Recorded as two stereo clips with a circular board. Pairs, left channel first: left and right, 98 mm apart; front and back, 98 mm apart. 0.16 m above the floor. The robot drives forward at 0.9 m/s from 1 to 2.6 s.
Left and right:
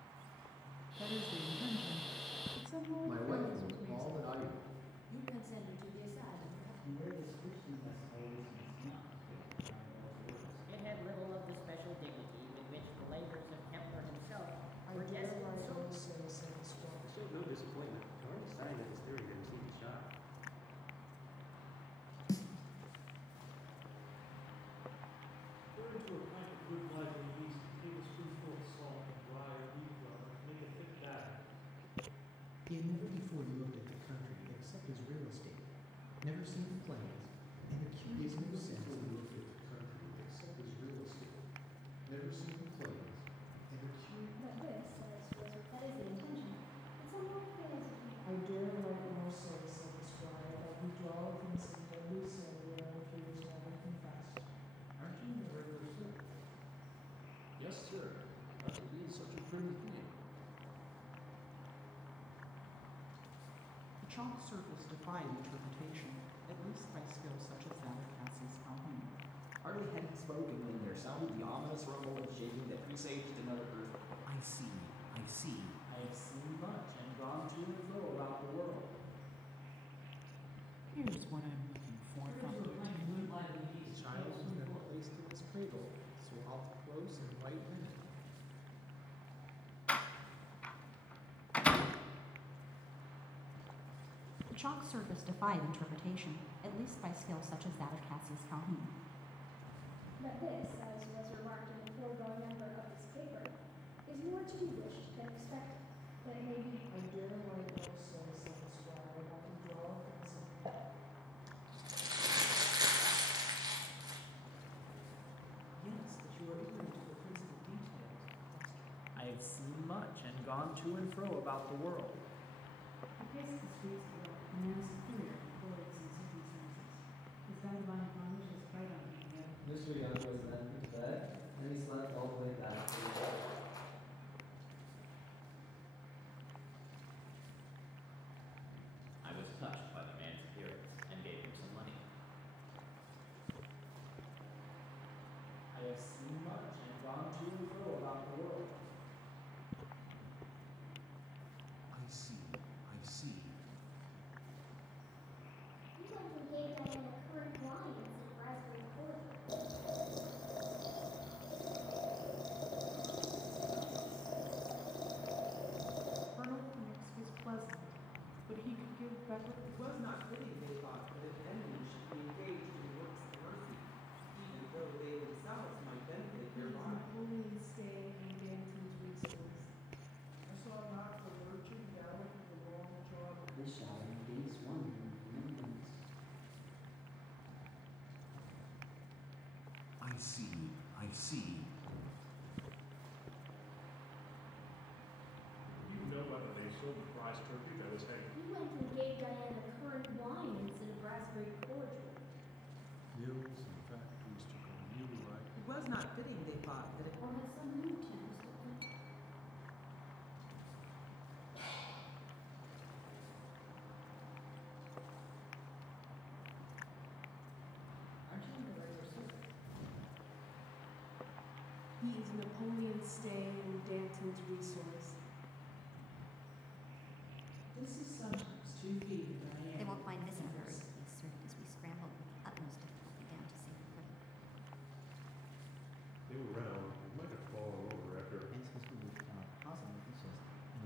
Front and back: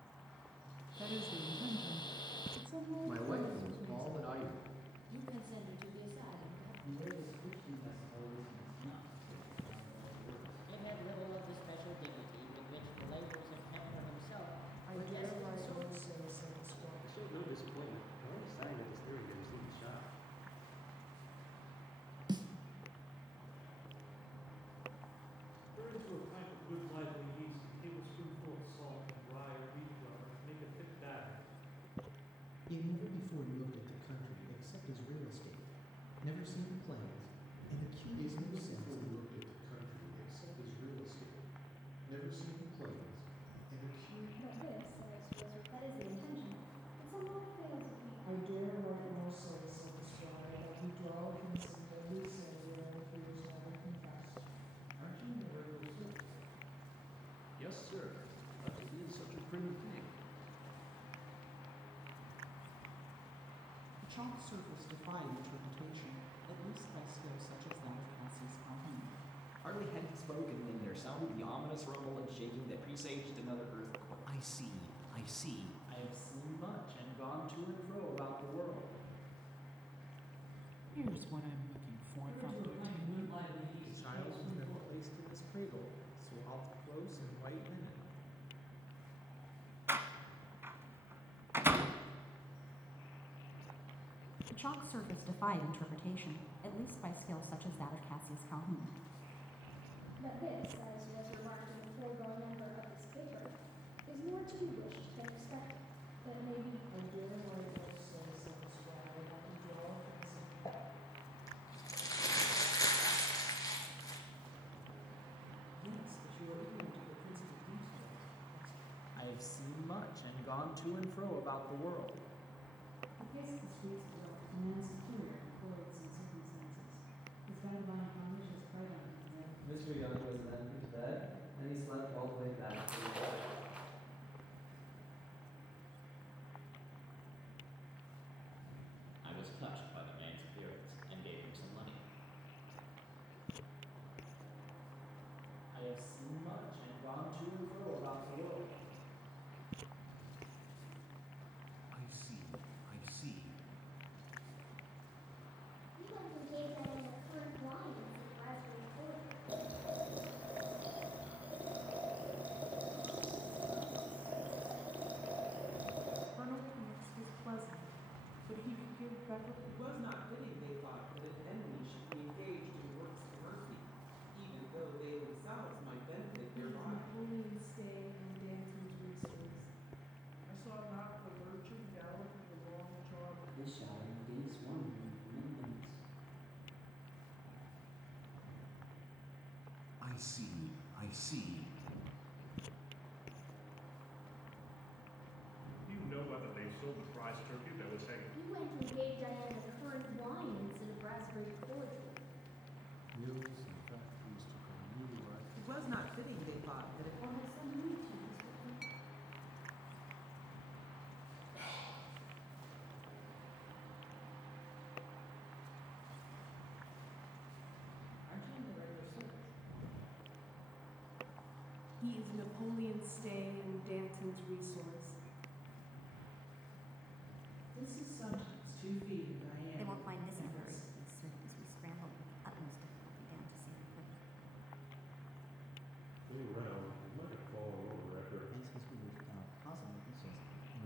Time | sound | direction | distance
1.0 | a woman speaking | 140° right | 1.0 m
3.0 | a man speaking | 105° right | 2 m
5.1 | a woman speaking | 145° left | 3 m
6.8 | a man speaking | 95° left | 8 m
10.7 | a man speaking | 25° right | 2.5 m
14.9 | a woman speaking | 120° left | 2 m
17.0 | a man speaking | 40° left | 2.5 m
22.3 | a snare drum | 140° left | 1.1 m
25.8 | a man speaking | 70° left | 4 m
32.7 | a man speaking | 45° right | 3 m
38.2 | a man speaking | 135° left | 6.5 m
44.4 | a woman speaking | 40° right | 2.0 m
45.7 | a woman speaking | 105° left | 7 m
48.2 | a woman speaking | 175° left | 3.5 m
55.0 | a man speaking | 150° left | 2.5 m
57.6 | a man speaking | 80° right | 3 m
64.0 | a woman speaking | 170° right | 1.9 m
69.6 | a man speaking | 90° right | 1.6 m
74.3 | a man speaking | 85° right | 1.2 m
75.9 | a man speaking | 75° left | 1.9 m
81.0 | a woman speaking | 140° right | 1.3 m
82.3 | a man speaking | 160° left | 6 m
83.9 | a man speaking | 55° right | 2 m
89.9 | a door slam | 150° left | 0.9 m
94.5 | a woman speaking | 30° right | 1.0 m
100.2 | a woman speaking | 135° right | 3.5 m
106.9 | a woman speaking | 160° left | 3 m
110.7 | crumpling | 50° right | 1.9 m
115.8 | a woman speaking | 165° left | 3.5 m
119.2 | a man speaking | 30° left | 1.4 m
123.2 | a woman speaking | 170° right | 2.5 m
129.6 | a man speaking | 115° left | 7 m
132.7 | a splash | 110° left | 1.9 m
139.2 | a man speaking | 160° right | 4 m
145.7 | a man speaking | 145° left | 6 m
151.9 | a man speaking | 120° right | 1.8 m
156.0 | a woman speaking | 140° left | 6.5 m
159.5 | boiling | 110° left | 1.2 m
166.4 | a woman speaking | 150° right | 1.7 m
169.6 | a woman speaking | 150° left | 6.5 m
176.6 | a woman speaking | 60° left | 2.5 m
180.5 | a woman speaking | 80° left | 4 m
183.5 | a man speaking | 170° left | 5.5 m
190.0 | a man speaking | 140° left | 1.9 m
195.9 | a man speaking | 65° left | 3 m
198.3 | a woman speaking | 125° right | 3 m
203.1 | a man speaking | 170° left | 1.4 m
205.6 | a woman speaking | 130° left | 1.9 m
207.2 | a woman speaking | 115° left | 5.5 m
208.8 | a clink | 95° right | 1.2 m
211.6 | breathing | 105° left | 6.5 m
218.3 | a man speaking | 115° left | 5 m
222.0 | a woman speaking | 125° right | 2 m
227.7 | a woman speaking | 110° left | 7.5 m
229.8 | a woman speaking | 165° left | 1.2 m
236.3 | a man speaking | 175° right | 2.5 m
238.5 | a man speaking | 15° right | 1.3 m